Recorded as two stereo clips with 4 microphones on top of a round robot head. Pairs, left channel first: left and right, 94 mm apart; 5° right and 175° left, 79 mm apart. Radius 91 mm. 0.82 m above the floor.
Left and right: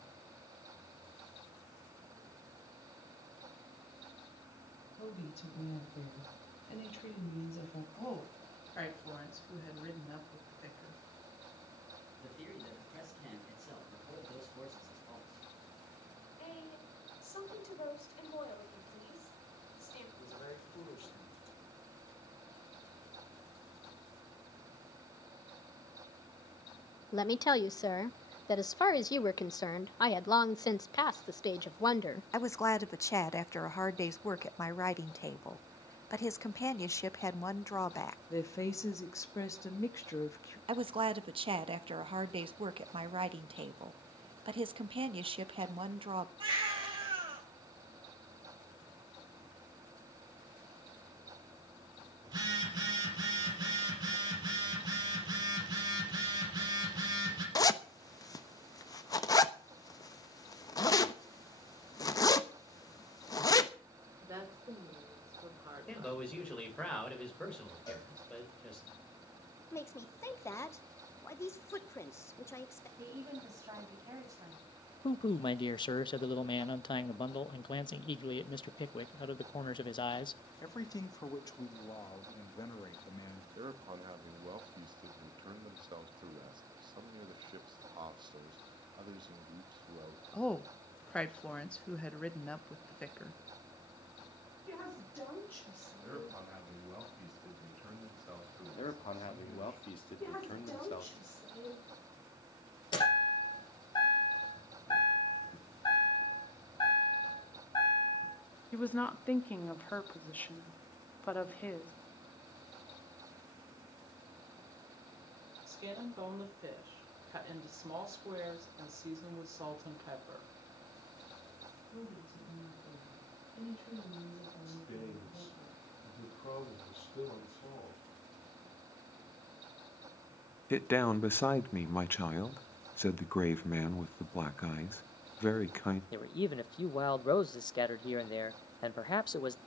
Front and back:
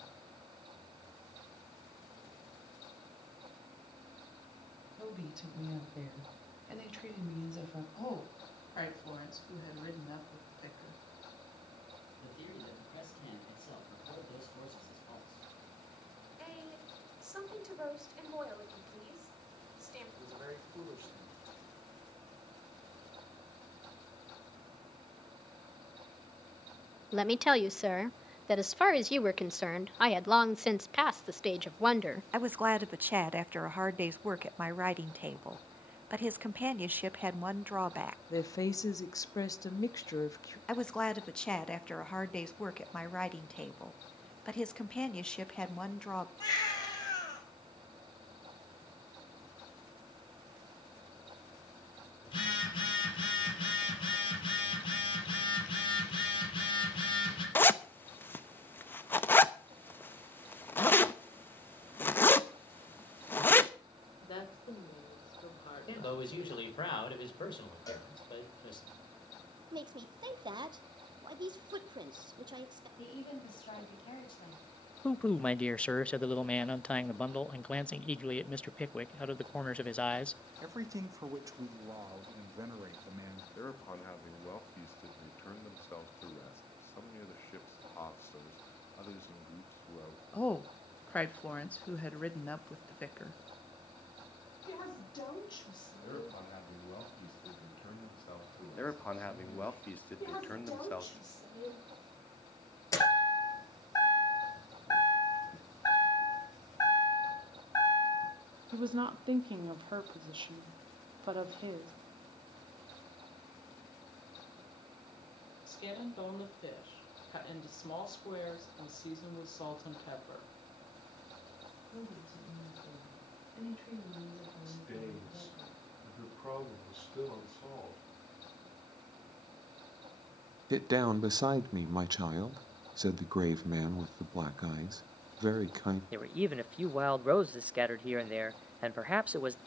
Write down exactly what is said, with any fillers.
Toby took me up there, and they treated me as if I'm... Oh, cried Florence, who had ridden up with the vicar. The theory that the press can itself report those forces is false. A something to roast and boil, if you please. Stanford was a very foolish thing. Let me tell you, sir, that as far as you were concerned, I had long since passed the stage of wonder. I was glad of a chat after a hard day's work at my writing table, but his companionship had one drawback. Their faces expressed a mixture of... I was glad of a chat after a hard day's work at my writing table, but his companionship had one drawback. Though was usually proud of his personal appearance, but just... Makes me think that. Why, these footprints, which I expect... They even described the carriage lane. Pooh-pooh, my dear sir, said the little man, untying the bundle and glancing eagerly at Mister Pickwick out of the corners of his eyes. Everything for which we love and venerate the man. Thereupon, having well feasted, they turned themselves to rest, some near the ship's hawsers, others in groups throughout. Oh, cried Florence, who had ridden up with the vicar. Yes, don't you see? Thereupon, having well feasted, they turned themselves to rest. Thereupon, having well feasted, they yes, turned themselves. Don't you see? He was not thinking of her position, but of his. Skin and bone of fish, cut into small squares and seasoned with salt and pepper. And he treated me as if I was days, and her problem was still unsolved. Sit down beside me, my child, said the grave man with the black eyes. Very kind. There were even a few wild roses scattered here and there, and perhaps it was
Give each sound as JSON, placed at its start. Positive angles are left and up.
{"t": 5.0, "sound": "a woman speaking", "azimuth_deg": 95, "distance_m": 4.0}
{"t": 7.9, "sound": "a woman speaking", "azimuth_deg": 25, "distance_m": 6.0}
{"t": 12.2, "sound": "a man speaking", "azimuth_deg": 5, "distance_m": 6.5}
{"t": 16.4, "sound": "a woman speaking", "azimuth_deg": 90, "distance_m": 6.0}
{"t": 20.2, "sound": "a man speaking", "azimuth_deg": 110, "distance_m": 3.5}
{"t": 27.1, "sound": "a woman speaking", "azimuth_deg": 90, "distance_m": 0.6}
{"t": 32.3, "sound": "a woman speaking", "azimuth_deg": 120, "distance_m": 0.7}
{"t": 38.3, "sound": "a woman speaking", "azimuth_deg": 35, "distance_m": 1.2}
{"t": 40.7, "sound": "a woman speaking", "azimuth_deg": -85, "distance_m": 0.9}
{"t": 46.4, "sound": "a baby crying", "azimuth_deg": -50, "distance_m": 4.0}
{"t": 52.2, "sound": "a phone buzzing", "azimuth_deg": -35, "distance_m": 4.5}
{"t": 57.5, "sound": "a zipper", "azimuth_deg": 50, "distance_m": 1.0}
{"t": 64.2, "sound": "a woman speaking", "azimuth_deg": -30, "distance_m": 3.0}
{"t": 65.9, "sound": "a man speaking", "azimuth_deg": 10, "distance_m": 3.5}
{"t": 67.9, "sound": "a cowbell", "azimuth_deg": 35, "distance_m": 5.0}
{"t": 69.7, "sound": "a woman speaking", "azimuth_deg": 150, "distance_m": 1.6}
{"t": 73.0, "sound": "a woman speaking", "azimuth_deg": -30, "distance_m": 5.0}
{"t": 75.0, "sound": "a man speaking", "azimuth_deg": 65, "distance_m": 0.7}
{"t": 80.6, "sound": "a man speaking", "azimuth_deg": 135, "distance_m": 1.4}
{"t": 83.5, "sound": "a man speaking", "azimuth_deg": -60, "distance_m": 1.3}
{"t": 90.3, "sound": "a woman speaking", "azimuth_deg": 35, "distance_m": 1.0}
{"t": 94.7, "sound": "a woman speaking", "azimuth_deg": 20, "distance_m": 8.0}
{"t": 96.0, "sound": "a man speaking", "azimuth_deg": 0, "distance_m": 6.0}
{"t": 98.8, "sound": "a man speaking", "azimuth_deg": 65, "distance_m": 1.5}
{"t": 100.2, "sound": "a woman speaking", "azimuth_deg": 30, "distance_m": 9.5}
{"t": 102.9, "sound": "a chime", "azimuth_deg": 40, "distance_m": 3.0}
{"t": 108.7, "sound": "a woman speaking", "azimuth_deg": 160, "distance_m": 1.4}
{"t": 115.7, "sound": "a woman speaking", "azimuth_deg": -30, "distance_m": 3.5}
{"t": 121.9, "sound": "a woman speaking", "azimuth_deg": 65, "distance_m": 5.0}
{"t": 124.7, "sound": "a man speaking", "azimuth_deg": 70, "distance_m": 6.0}
{"t": 130.7, "sound": "a man speaking", "azimuth_deg": 155, "distance_m": 0.8}
{"t": 136.1, "sound": "a man speaking", "azimuth_deg": 105, "distance_m": 0.6}